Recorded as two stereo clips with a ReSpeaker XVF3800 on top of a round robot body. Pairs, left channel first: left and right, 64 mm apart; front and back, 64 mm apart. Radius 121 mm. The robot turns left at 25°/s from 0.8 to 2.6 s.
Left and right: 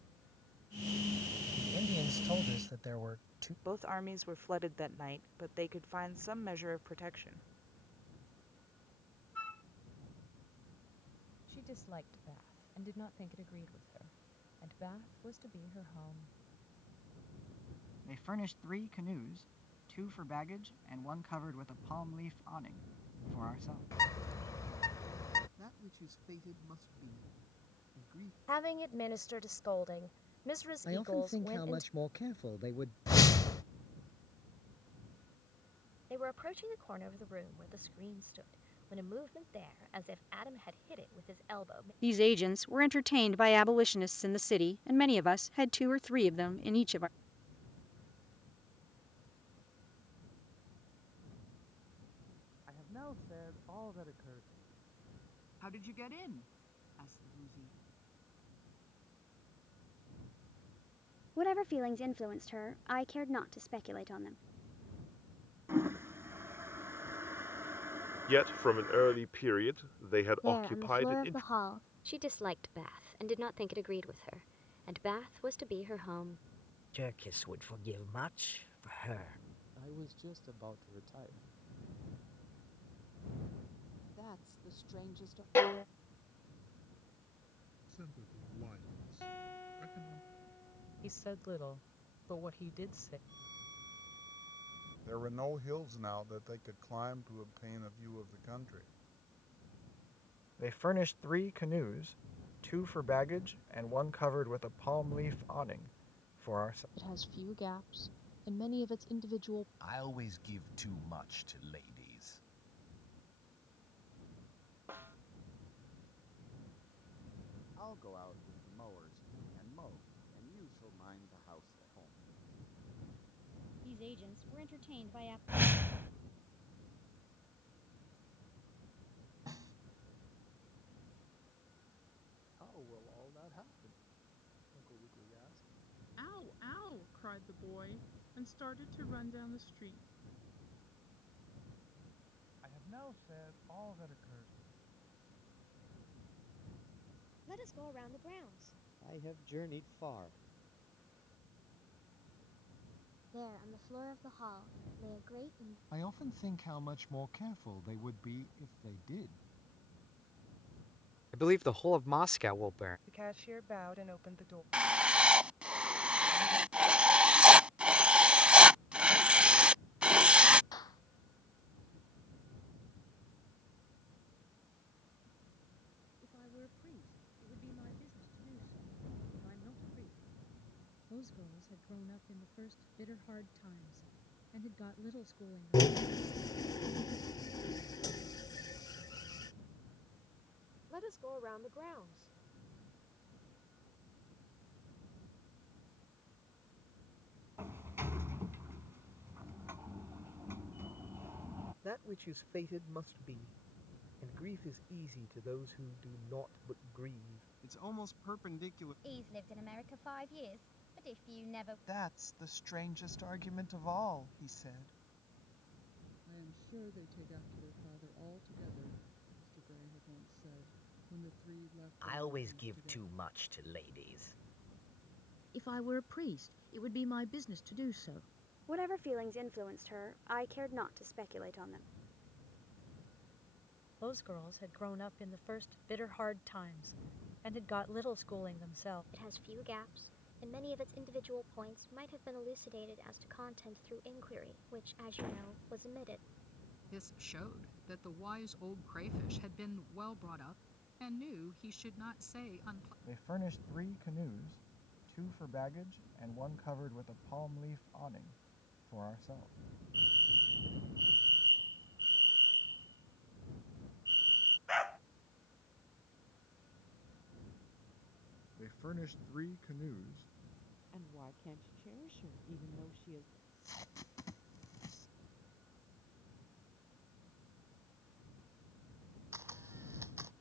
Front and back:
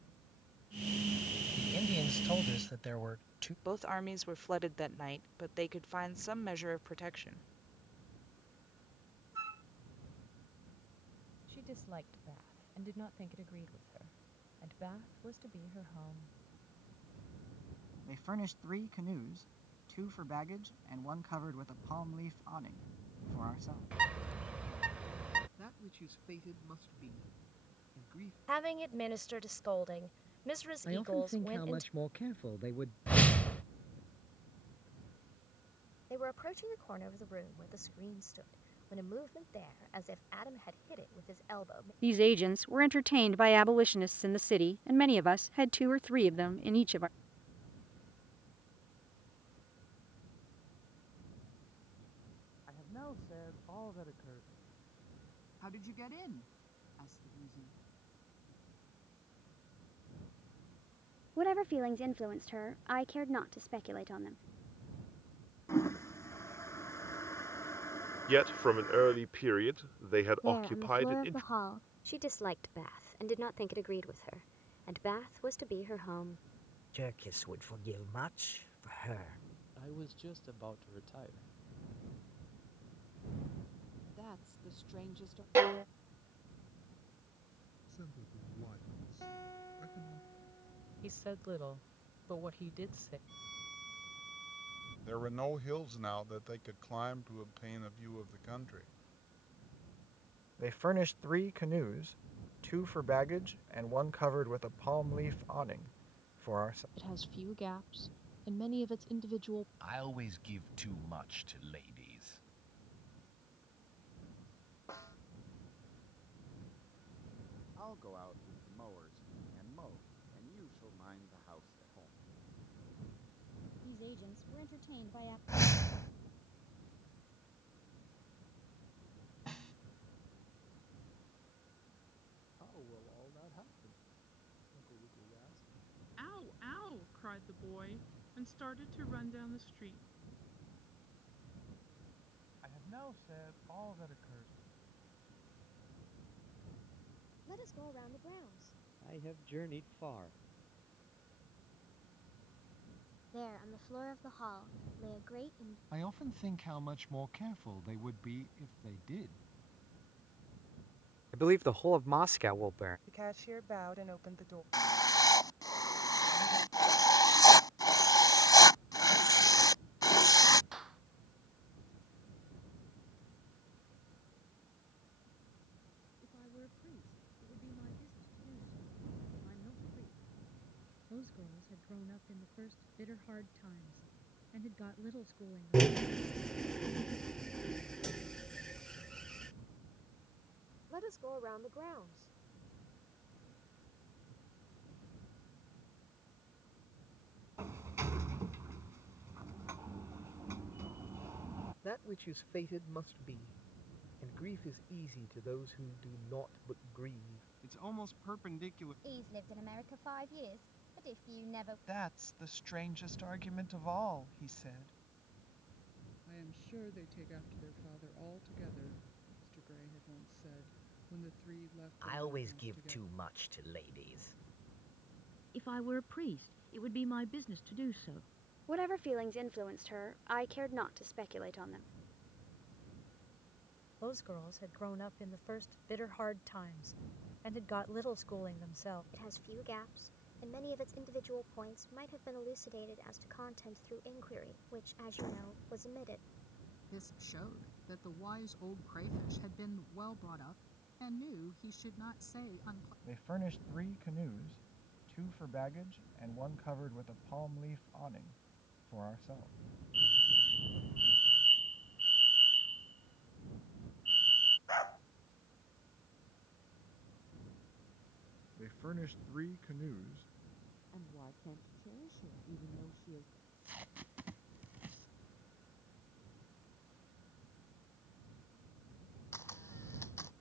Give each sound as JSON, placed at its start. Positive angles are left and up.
{"t": 1.6, "sound": "a man speaking", "azimuth_deg": -60}
{"t": 3.6, "sound": "a woman speaking", "azimuth_deg": -90}
{"t": 9.3, "sound": "a flute", "azimuth_deg": 155}
{"t": 11.5, "sound": "a woman speaking", "azimuth_deg": 125}
{"t": 18.1, "sound": "a man speaking", "azimuth_deg": 165}
{"t": 23.9, "sound": "a bird", "azimuth_deg": 110}
{"t": 25.6, "sound": "a man speaking", "azimuth_deg": -115}
{"t": 28.5, "sound": "a woman speaking", "azimuth_deg": 85}
{"t": 30.9, "sound": "a man speaking", "azimuth_deg": 65}
{"t": 33.1, "sound": "a whoosh", "azimuth_deg": 70}
{"t": 36.1, "sound": "a woman speaking", "azimuth_deg": -30}
{"t": 42.0, "sound": "a woman speaking", "azimuth_deg": 170}
{"t": 52.7, "sound": "a man speaking", "azimuth_deg": -35}
{"t": 55.6, "sound": "a woman speaking", "azimuth_deg": 35}
{"t": 61.4, "sound": "a woman speaking", "azimuth_deg": 155}
{"t": 65.7, "sound": "a toilet flushing", "azimuth_deg": -40}
{"t": 68.3, "sound": "a man speaking", "azimuth_deg": 130}
{"t": 70.4, "sound": "a woman speaking", "azimuth_deg": 45}
{"t": 72.0, "sound": "a woman speaking", "azimuth_deg": -30}
{"t": 76.9, "sound": "a man speaking", "azimuth_deg": 35}
{"t": 79.8, "sound": "a man speaking", "azimuth_deg": -75}
{"t": 84.2, "sound": "a woman speaking", "azimuth_deg": 100}
{"t": 85.5, "sound": "a violin", "azimuth_deg": 135}
{"t": 87.9, "sound": "a man speaking", "azimuth_deg": -15}
{"t": 89.2, "sound": "a guitar", "azimuth_deg": 35}
{"t": 91.0, "sound": "a woman speaking", "azimuth_deg": 130}
{"t": 93.3, "sound": "a violin", "azimuth_deg": -90}
{"t": 95.1, "sound": "a man speaking", "azimuth_deg": -80}
{"t": 100.6, "sound": "a man speaking", "azimuth_deg": 135}
{"t": 107.0, "sound": "a woman speaking", "azimuth_deg": 85}
{"t": 109.8, "sound": "a man speaking", "azimuth_deg": 110}
{"t": 114.9, "sound": "a snare drum", "azimuth_deg": -35}
{"t": 117.8, "sound": "a man speaking", "azimuth_deg": 100}
{"t": 123.8, "sound": "a woman speaking", "azimuth_deg": -20}
{"t": 125.5, "sound": "a whoosh", "azimuth_deg": -35}
{"t": 129.5, "sound": "a snare drum", "azimuth_deg": -80}
{"t": 132.6, "sound": "a man speaking", "azimuth_deg": 10}
{"t": 136.2, "sound": "a woman speaking", "azimuth_deg": 85}
{"t": 142.6, "sound": "a man speaking", "azimuth_deg": -140}
{"t": 147.5, "sound": "a woman speaking", "azimuth_deg": 10}
{"t": 149.0, "sound": "a man speaking", "azimuth_deg": 65}
{"t": 153.3, "sound": "a woman speaking", "azimuth_deg": -75}
{"t": 155.9, "sound": "a man speaking", "azimuth_deg": 100}
{"t": 161.3, "sound": "a man speaking", "azimuth_deg": 165}
{"t": 163.1, "sound": "a woman speaking", "azimuth_deg": -160}
{"t": 164.7, "sound": "writing", "azimuth_deg": -15}
{"t": 170.7, "sound": "a clap", "azimuth_deg": 95}
{"t": 176.2, "sound": "a woman speaking", "azimuth_deg": 40}
{"t": 181.1, "sound": "a woman speaking", "azimuth_deg": 115}
{"t": 185.7, "sound": "a drill", "azimuth_deg": 80}
{"t": 190.9, "sound": "a woman speaking", "azimuth_deg": -165}
{"t": 197.6, "sound": "a sliding door", "azimuth_deg": -140}
{"t": 201.8, "sound": "a man speaking", "azimuth_deg": -50}
{"t": 207.6, "sound": "a man speaking", "azimuth_deg": 70}
{"t": 209.0, "sound": "a woman speaking", "azimuth_deg": 180}
{"t": 211.9, "sound": "a woman speaking", "azimuth_deg": 75}
{"t": 216.3, "sound": "a woman speaking", "azimuth_deg": -90}
{"t": 222.0, "sound": "a man speaking", "azimuth_deg": 45}
{"t": 225.5, "sound": "a woman speaking", "azimuth_deg": 65}
{"t": 228.7, "sound": "a woman speaking", "azimuth_deg": -120}
{"t": 234.0, "sound": "a woman speaking", "azimuth_deg": 40}
{"t": 239.1, "sound": "a woman speaking", "azimuth_deg": -30}
{"t": 245.2, "sound": "a door slam", "azimuth_deg": -25}
{"t": 246.9, "sound": "a woman speaking", "azimuth_deg": -10}
{"t": 253.0, "sound": "a man speaking", "azimuth_deg": 75}
{"t": 259.9, "sound": "a fire alarm", "azimuth_deg": -75}
{"t": 264.7, "sound": "a dog barking", "azimuth_deg": -5}
{"t": 268.6, "sound": "a man speaking", "azimuth_deg": 125}
{"t": 270.9, "sound": "a woman speaking", "azimuth_deg": 20}
{"t": 273.4, "sound": "tape being pulled", "azimuth_deg": 115}
{"t": 279.3, "sound": "a camera shutter", "azimuth_deg": -45}